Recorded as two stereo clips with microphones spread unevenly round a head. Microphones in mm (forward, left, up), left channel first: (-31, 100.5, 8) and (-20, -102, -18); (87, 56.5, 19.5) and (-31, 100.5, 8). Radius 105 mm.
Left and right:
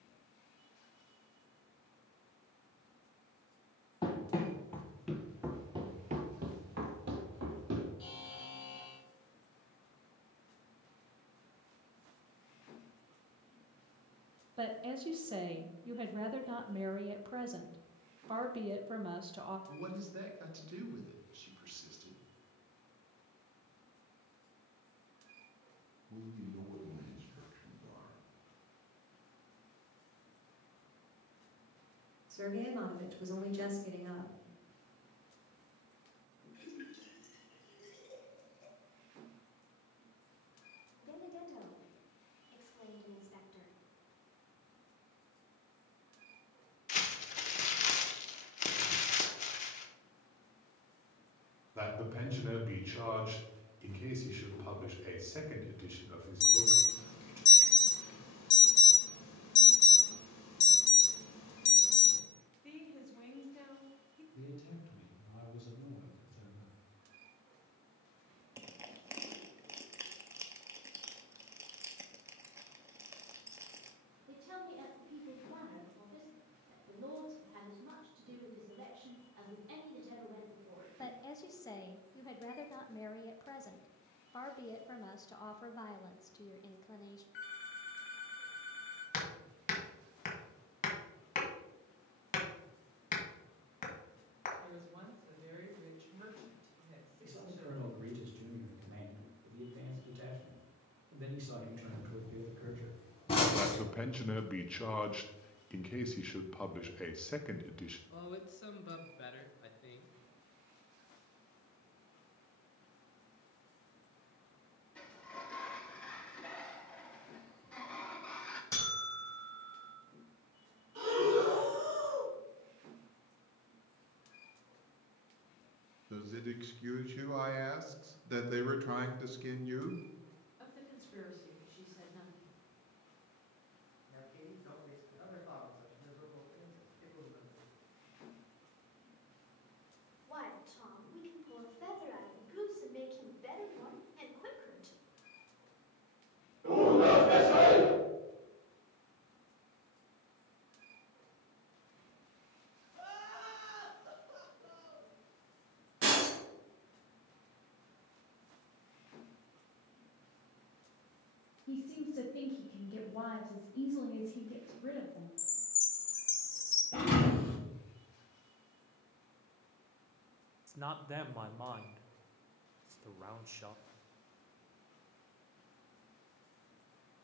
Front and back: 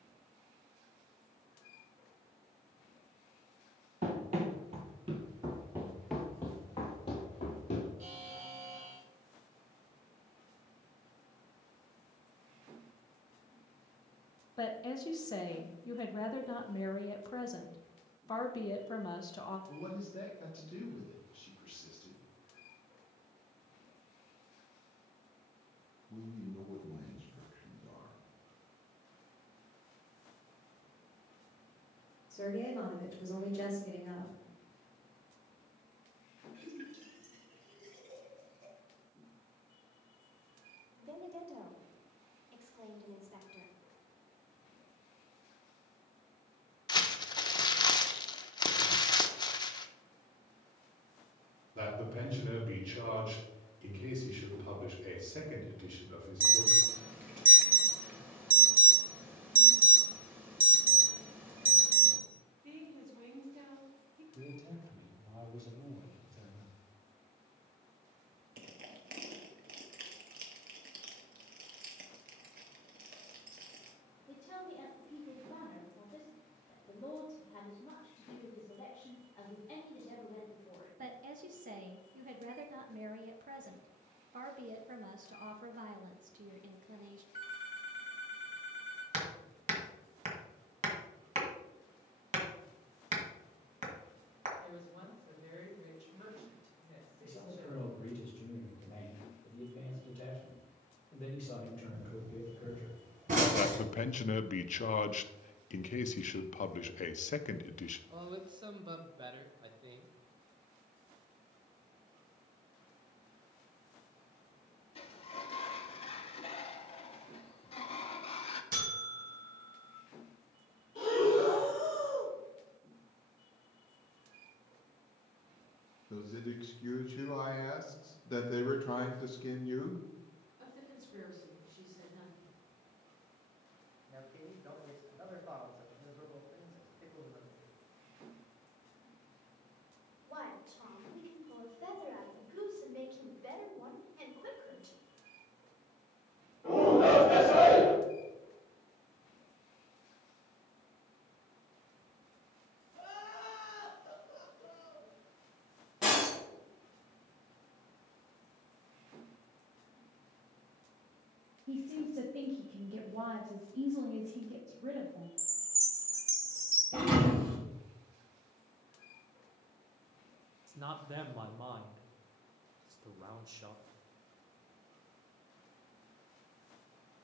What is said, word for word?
But, as you say, you had rather not marry at present. Far be it from us to offer. What has that got to do with it? She persisted. Well, you know what my instructions are. Sergei Ivanovich was only just getting up. Benedetto! Exclaimed an inspector. That the pensioner be charged in case he should publish a second edition of his book. See his wings go? He attacked me. I was annoyed. Uh... They tell me at the People's Manor office that the Lords have had as much to do with his election as with any that ever went before it. But, as you say, you had rather not marry at present. Far be it from us to offer violence to your inclination. There was once a very rich merchant who had six children. They saw Colonel Abrites Junior in command of the advanced detachment, and then he saw him turn into a gilt kerchief. That the pensioner be charged in case he should publish a second edition. Oh, it's some buck better, I think. Does it excuse you, I asked, that they were trying to skin you? Of the conspiracy, she said nothing. Now, Kitty, don't waste another thought on such miserable things as pickles in a pickle. Why, Tom, we can pull a feather out of a goose and make him a better one, and quicker, too. Who does this say? He seems to think he can get wives as easily as he gets rid of them. It's not them I mind. It's the round shot.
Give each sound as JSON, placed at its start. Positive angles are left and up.
{"t": 4.0, "sound": "running footsteps", "azimuth_deg": 150, "distance_m": 1.7}
{"t": 8.0, "sound": "a buzzer", "azimuth_deg": 160, "distance_m": 2.5}
{"t": 14.6, "sound": "a woman speaking", "azimuth_deg": -60, "distance_m": 0.8}
{"t": 19.7, "sound": "a man speaking", "azimuth_deg": -85, "distance_m": 1.5}
{"t": 26.1, "sound": "a man speaking", "azimuth_deg": -115, "distance_m": 1.3}
{"t": 32.3, "sound": "a woman speaking", "azimuth_deg": -95, "distance_m": 2.5}
{"t": 36.5, "sound": "a splash", "azimuth_deg": 140, "distance_m": 3.0}
{"t": 41.0, "sound": "a woman speaking", "azimuth_deg": 120, "distance_m": 3.0}
{"t": 46.9, "sound": "crumpling", "azimuth_deg": 35, "distance_m": 0.8}
{"t": 51.8, "sound": "a man speaking", "azimuth_deg": -165, "distance_m": 2.5}
{"t": 56.4, "sound": "an alarm", "azimuth_deg": 85, "distance_m": 1.7}
{"t": 62.6, "sound": "a woman speaking", "azimuth_deg": -175, "distance_m": 2.5}
{"t": 64.3, "sound": "a man speaking", "azimuth_deg": 100, "distance_m": 4.5}
{"t": 68.6, "sound": "crushing", "azimuth_deg": -165, "distance_m": 0.8}
{"t": 74.3, "sound": "a woman speaking", "azimuth_deg": -100, "distance_m": 1.9}
{"t": 81.0, "sound": "a woman speaking", "azimuth_deg": 170, "distance_m": 0.8}
{"t": 87.3, "sound": "a phone ringing", "azimuth_deg": 120, "distance_m": 2.5}
{"t": 89.1, "sound": "hammering", "azimuth_deg": 135, "distance_m": 1.8}
{"t": 94.6, "sound": "a woman speaking", "azimuth_deg": -150, "distance_m": 4.0}
{"t": 97.2, "sound": "a man speaking", "azimuth_deg": -105, "distance_m": 3.5}
{"t": 101.9, "sound": "a pop", "azimuth_deg": 150, "distance_m": 1.9}
{"t": 103.5, "sound": "a man speaking", "azimuth_deg": 5, "distance_m": 0.6}
{"t": 108.1, "sound": "a man speaking", "azimuth_deg": 120, "distance_m": 1.0}
{"t": 115.0, "sound": "a sliding door", "azimuth_deg": 0, "distance_m": 0.7}
{"t": 118.7, "sound": "a buzzer", "azimuth_deg": 170, "distance_m": 3.5}
{"t": 121.0, "sound": "breathing", "azimuth_deg": -90, "distance_m": 4.5}
{"t": 126.1, "sound": "a man speaking", "azimuth_deg": -80, "distance_m": 0.9}
{"t": 130.6, "sound": "a woman speaking", "azimuth_deg": 175, "distance_m": 3.0}
{"t": 134.1, "sound": "a man speaking", "azimuth_deg": 95, "distance_m": 2.5}
{"t": 140.3, "sound": "a woman speaking", "azimuth_deg": 180, "distance_m": 4.0}
{"t": 146.6, "sound": "a shout", "azimuth_deg": -115, "distance_m": 4.0}
{"t": 152.9, "sound": "crying", "azimuth_deg": -65, "distance_m": 1.8}
{"t": 156.0, "sound": "breaking glass", "azimuth_deg": -110, "distance_m": 3.5}
{"t": 161.7, "sound": "a woman speaking", "azimuth_deg": 135, "distance_m": 1.3}
{"t": 165.4, "sound": "a chime", "azimuth_deg": 120, "distance_m": 3.0}
{"t": 166.9, "sound": "a thud", "azimuth_deg": 170, "distance_m": 4.0}
{"t": 170.7, "sound": "a man speaking", "azimuth_deg": -155, "distance_m": 0.6}